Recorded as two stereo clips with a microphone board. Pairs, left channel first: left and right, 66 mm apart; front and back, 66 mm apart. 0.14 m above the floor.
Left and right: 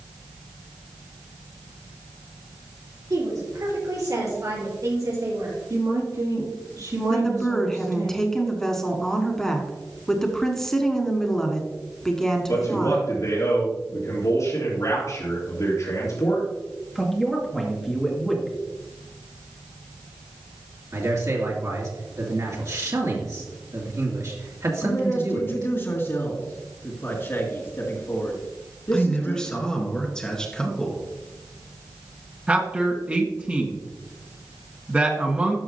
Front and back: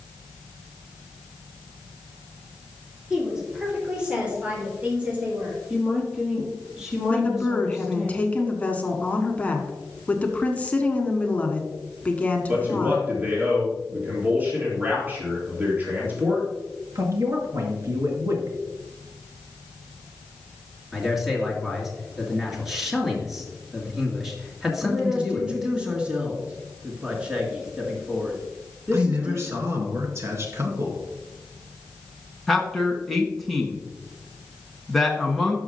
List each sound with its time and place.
3.1 s a woman speaking: 100° right, 3.5 m; by 5.6 s 120° right, 5 m
5.7 s a woman speaking: 100° right, 3.5 m
7.1 s a woman speaking: 15° left, 1.3 m
12.5 s a man speaking: 120° left, 3.5 m
16.9 s a man speaking: straight behind, 2.5 m
20.9 s a man speaking: 95° right, 2.5 m
24.8 s a man speaking: 115° left, 2 m
28.9 s a man speaking: 165° left, 2.0 m
32.5 s a man speaking: 85° right, 1.4 m